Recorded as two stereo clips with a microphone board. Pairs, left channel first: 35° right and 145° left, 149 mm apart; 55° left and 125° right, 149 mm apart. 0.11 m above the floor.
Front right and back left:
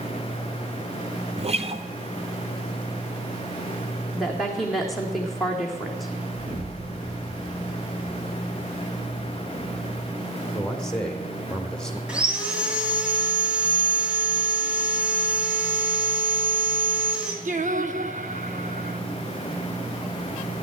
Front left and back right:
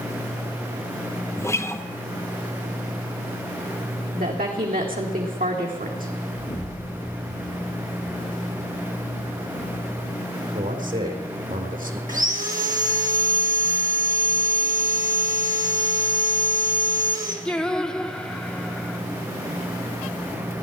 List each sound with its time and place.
1.4 s a guitar: 120° left, 1.0 m
4.2 s a woman speaking: 125° right, 3.5 m
6.3 s an explosion: 110° left, 6.5 m
10.5 s a man speaking: 120° right, 3.5 m
12.1 s sawing: 130° right, 3.5 m
17.4 s singing: 140° left, 0.8 m